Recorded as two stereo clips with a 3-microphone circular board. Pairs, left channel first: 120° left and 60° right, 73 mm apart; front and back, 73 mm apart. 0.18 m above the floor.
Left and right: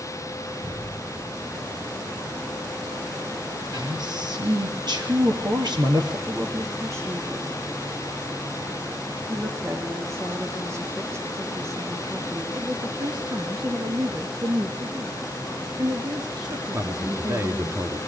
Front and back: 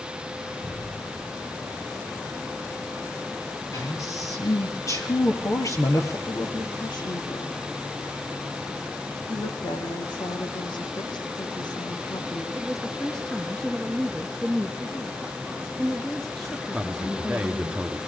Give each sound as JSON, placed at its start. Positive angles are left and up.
{"t": 0.5, "sound": "an explosion", "azimuth_deg": -50, "distance_m": 2.0}
{"t": 3.7, "sound": "a man speaking", "azimuth_deg": -45, "distance_m": 5.5}
{"t": 6.3, "sound": "a woman speaking", "azimuth_deg": -15, "distance_m": 7.0}
{"t": 12.6, "sound": "a woman speaking", "azimuth_deg": -80, "distance_m": 2.5}
{"t": 16.7, "sound": "a man speaking", "azimuth_deg": -100, "distance_m": 2.5}